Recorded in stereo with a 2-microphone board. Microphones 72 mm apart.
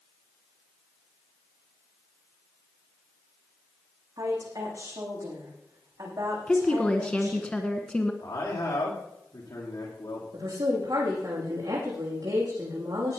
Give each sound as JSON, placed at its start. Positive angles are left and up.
{"t": 4.2, "sound": "a woman speaking", "side_deg": -50, "distance_m": 8.5}
{"t": 6.5, "sound": "a woman speaking", "side_deg": 15, "distance_m": 1.2}
{"t": 8.2, "sound": "a man speaking", "side_deg": 75, "distance_m": 6.5}
{"t": 10.3, "sound": "a woman speaking", "side_deg": -50, "distance_m": 6.5}